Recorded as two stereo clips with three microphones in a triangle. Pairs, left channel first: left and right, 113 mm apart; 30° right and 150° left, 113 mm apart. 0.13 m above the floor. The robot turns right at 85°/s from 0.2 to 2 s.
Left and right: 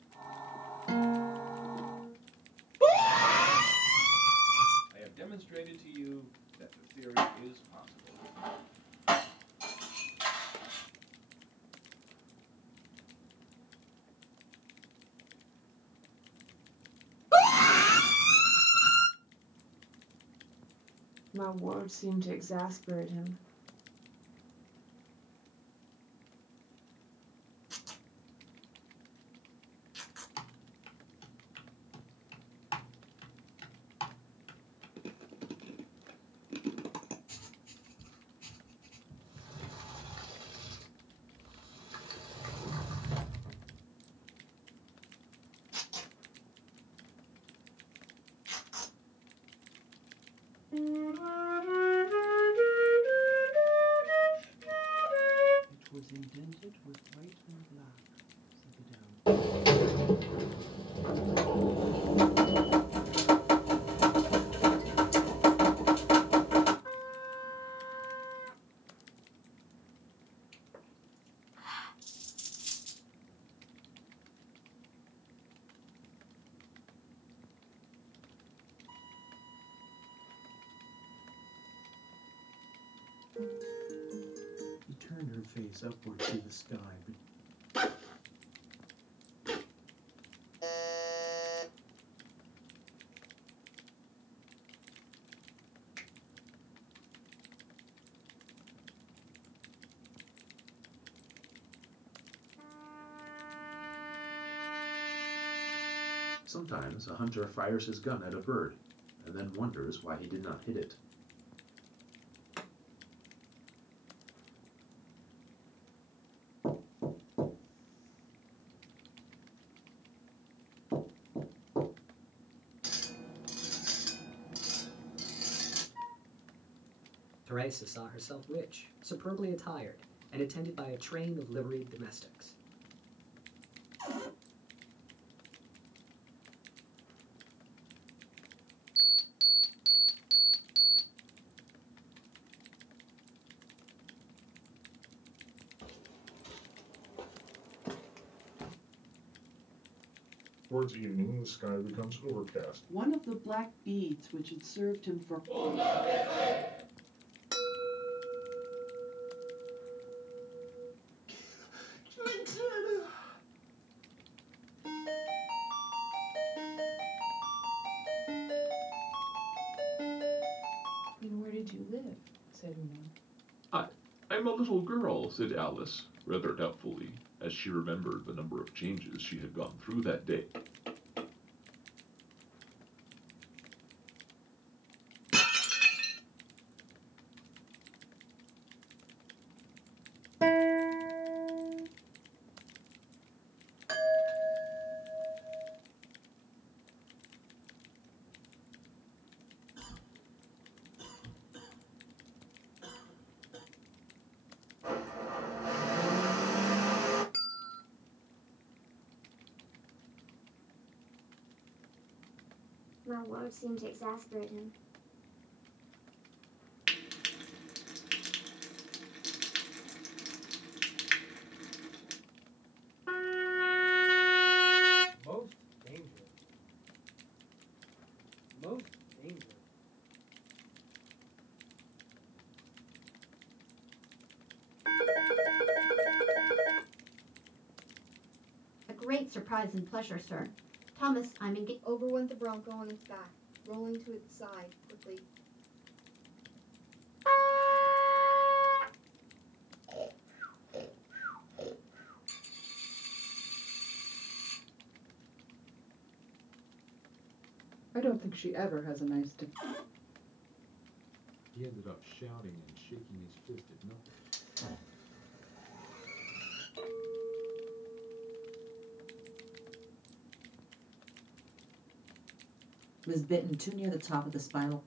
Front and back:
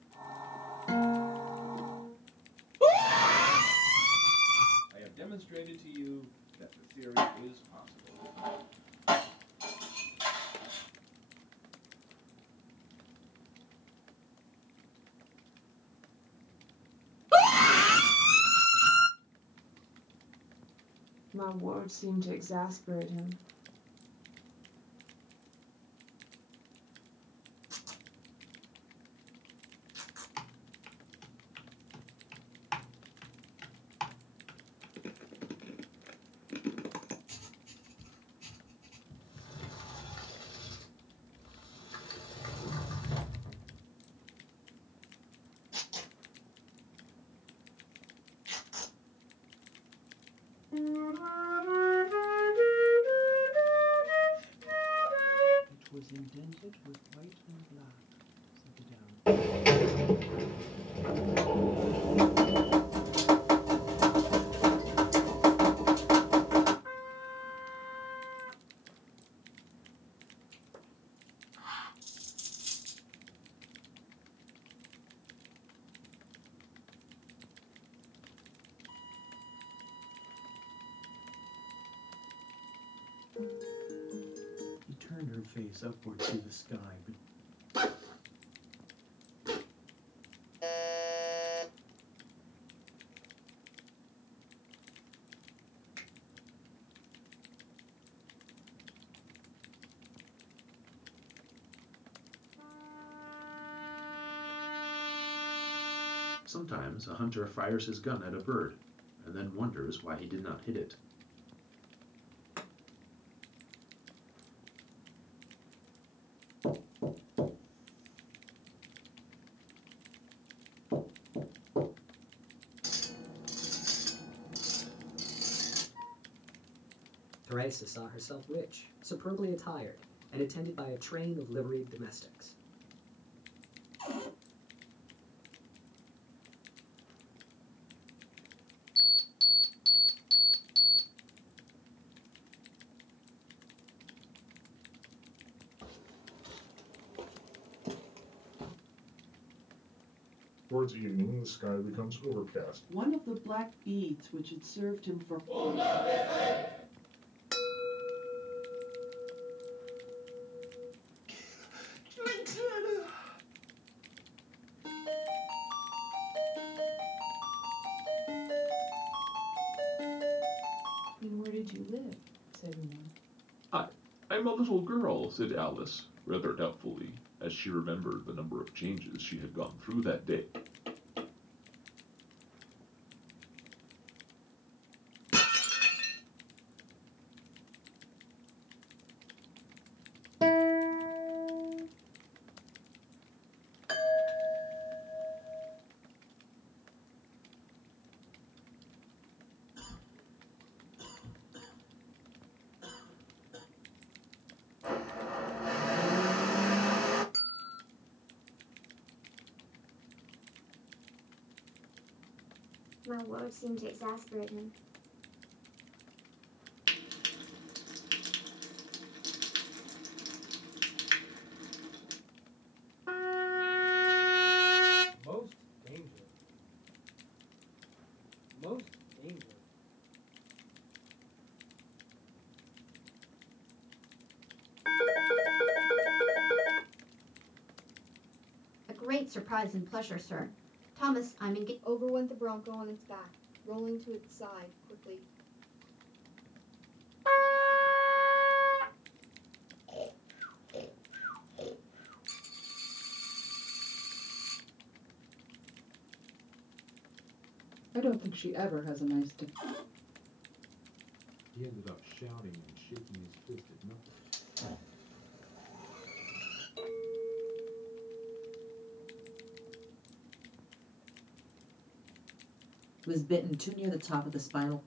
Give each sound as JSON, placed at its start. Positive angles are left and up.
{"t": 0.9, "sound": "a guitar", "azimuth_deg": -70, "distance_m": 0.9}
{"t": 2.8, "sound": "a scream", "azimuth_deg": 165, "distance_m": 2.5}
{"t": 4.9, "sound": "a man speaking", "azimuth_deg": -165, "distance_m": 2.5}
{"t": 7.2, "sound": "dishes clattering", "azimuth_deg": -165, "distance_m": 2.0}
{"t": 10.5, "sound": "chopping", "azimuth_deg": -50, "distance_m": 0.6}
{"t": 17.3, "sound": "a scream", "azimuth_deg": 70, "distance_m": 1.3}
{"t": 21.3, "sound": "a woman speaking", "azimuth_deg": 170, "distance_m": 1.4}
{"t": 27.7, "sound": "tearing paper", "azimuth_deg": 180, "distance_m": 0.7}
{"t": 30.4, "sound": "typing on a keyboard", "azimuth_deg": 55, "distance_m": 0.5}
{"t": 35.0, "sound": "chewing", "azimuth_deg": -100, "distance_m": 0.7}
{"t": 37.3, "sound": "writing", "azimuth_deg": 160, "distance_m": 1.5}
{"t": 39.1, "sound": "a sliding door", "azimuth_deg": -65, "distance_m": 0.8}
{"t": 45.7, "sound": "tearing paper", "azimuth_deg": -150, "distance_m": 1.5}
{"t": 50.7, "sound": "a flute", "azimuth_deg": -165, "distance_m": 1.9}
{"t": 55.7, "sound": "a woman speaking", "azimuth_deg": -135, "distance_m": 1.5}
{"t": 59.3, "sound": "a sliding door", "azimuth_deg": 50, "distance_m": 0.5}
{"t": 61.8, "sound": "dripping", "azimuth_deg": 95, "distance_m": 1.4}
{"t": 66.8, "sound": "a trumpet", "azimuth_deg": 105, "distance_m": 2.0}
{"t": 70.5, "sound": "a pop", "azimuth_deg": -175, "distance_m": 2.0}
{"t": 72.0, "sound": "a dropped coin", "azimuth_deg": 170, "distance_m": 1.8}
{"t": 78.9, "sound": "a violin", "azimuth_deg": 145, "distance_m": 2.5}
{"t": 83.3, "sound": "a guitar", "azimuth_deg": -50, "distance_m": 0.6}
{"t": 84.9, "sound": "a man speaking", "azimuth_deg": 85, "distance_m": 1.3}
{"t": 86.2, "sound": "a zipper", "azimuth_deg": 170, "distance_m": 0.7}
{"t": 90.6, "sound": "a buzzer", "azimuth_deg": 40, "distance_m": 0.7}
{"t": 96.0, "sound": "a finger snap", "azimuth_deg": -175, "distance_m": 1.2}
{"t": 102.6, "sound": "a trumpet", "azimuth_deg": 170, "distance_m": 0.6}
{"t": 106.5, "sound": "a man speaking", "azimuth_deg": 65, "distance_m": 1.6}
{"t": 112.6, "sound": "chopping", "azimuth_deg": -175, "distance_m": 1.0}
{"t": 116.6, "sound": "knocking", "azimuth_deg": 150, "distance_m": 2.5}
{"t": 122.8, "sound": "a clink", "azimuth_deg": -160, "distance_m": 1.1}
{"t": 126.0, "sound": "a flute", "azimuth_deg": 180, "distance_m": 0.6}
{"t": 127.5, "sound": "a man speaking", "azimuth_deg": -25, "distance_m": 1.1}
{"t": 134.0, "sound": "a cupboard door", "azimuth_deg": -50, "distance_m": 1.1}
{"t": 139.0, "sound": "an alarm", "azimuth_deg": -170, "distance_m": 2.0}
{"t": 145.8, "sound": "footsteps", "azimuth_deg": 100, "distance_m": 1.2}
{"t": 150.7, "sound": "a man speaking", "azimuth_deg": -155, "distance_m": 2.0}
{"t": 152.9, "sound": "a woman speaking", "azimuth_deg": 175, "distance_m": 2.0}
{"t": 155.5, "sound": "a shout", "azimuth_deg": -155, "distance_m": 2.5}
{"t": 157.5, "sound": "a bell", "azimuth_deg": -115, "distance_m": 0.7}
{"t": 161.3, "sound": "a sneeze", "azimuth_deg": 80, "distance_m": 1.8}
{"t": 164.8, "sound": "a ringtone", "azimuth_deg": -150, "distance_m": 1.7}
{"t": 171.2, "sound": "a woman speaking", "azimuth_deg": 160, "distance_m": 2.5}
{"t": 173.7, "sound": "a man speaking", "azimuth_deg": 150, "distance_m": 1.1}
{"t": 180.5, "sound": "knocking", "azimuth_deg": 165, "distance_m": 2.5}
{"t": 185.3, "sound": "dishes clattering", "azimuth_deg": -20, "distance_m": 0.9}
{"t": 190.4, "sound": "a guitar", "azimuth_deg": -155, "distance_m": 0.8}
{"t": 193.9, "sound": "a chime", "azimuth_deg": -140, "distance_m": 1.5}
{"t": 199.8, "sound": "a cough", "azimuth_deg": -160, "distance_m": 2.0}
{"t": 204.8, "sound": "a blender", "azimuth_deg": -105, "distance_m": 1.3}
{"t": 207.3, "sound": "a bell", "azimuth_deg": 20, "distance_m": 0.5}
{"t": 213.1, "sound": "a woman speaking", "azimuth_deg": -100, "distance_m": 1.2}
{"t": 216.9, "sound": "frying", "azimuth_deg": -170, "distance_m": 0.7}
{"t": 223.1, "sound": "a trumpet", "azimuth_deg": 145, "distance_m": 0.9}
{"t": 225.2, "sound": "a man speaking", "azimuth_deg": 155, "distance_m": 2.5}
{"t": 228.5, "sound": "a man speaking", "azimuth_deg": 145, "distance_m": 1.5}
{"t": 234.8, "sound": "a phone ringing", "azimuth_deg": -125, "distance_m": 0.9}
{"t": 238.9, "sound": "a woman speaking", "azimuth_deg": 55, "distance_m": 1.1}
{"t": 241.8, "sound": "a woman speaking", "azimuth_deg": 165, "distance_m": 2.5}
{"t": 247.2, "sound": "a trumpet", "azimuth_deg": -170, "distance_m": 1.6}
{"t": 249.9, "sound": "snoring", "azimuth_deg": -25, "distance_m": 0.6}
{"t": 252.3, "sound": "a dropped coin", "azimuth_deg": 95, "distance_m": 0.9}
{"t": 257.9, "sound": "a woman speaking", "azimuth_deg": 155, "distance_m": 1.8}
{"t": 259.6, "sound": "a cupboard door", "azimuth_deg": 160, "distance_m": 1.1}
{"t": 261.5, "sound": "a man speaking", "azimuth_deg": 15, "distance_m": 1.4}
{"t": 264.1, "sound": "a hiss", "azimuth_deg": 150, "distance_m": 1.8}
{"t": 266.8, "sound": "a clink", "azimuth_deg": 135, "distance_m": 1.8}
{"t": 273.1, "sound": "a woman speaking", "azimuth_deg": -135, "distance_m": 1.8}